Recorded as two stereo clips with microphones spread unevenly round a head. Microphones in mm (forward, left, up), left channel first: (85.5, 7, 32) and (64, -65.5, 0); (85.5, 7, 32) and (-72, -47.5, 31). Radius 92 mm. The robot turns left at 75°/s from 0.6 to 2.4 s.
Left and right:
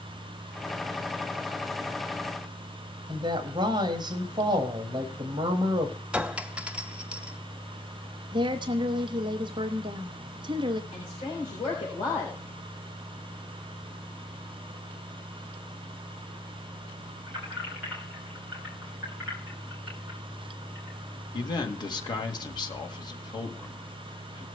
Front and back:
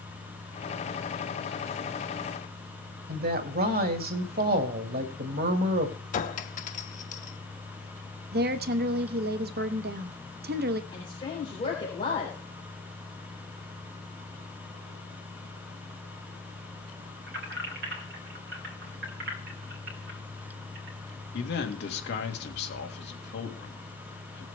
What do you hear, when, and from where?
3.1 s a woman speaking: 130° right, 1.9 m
6.1 s a clink: 30° right, 0.8 m
8.3 s a woman speaking: 130° right, 0.8 m
10.9 s a woman speaking: 80° left, 4.5 m
17.3 s keys jangling: 165° left, 2.5 m
21.3 s a man speaking: 45° left, 1.9 m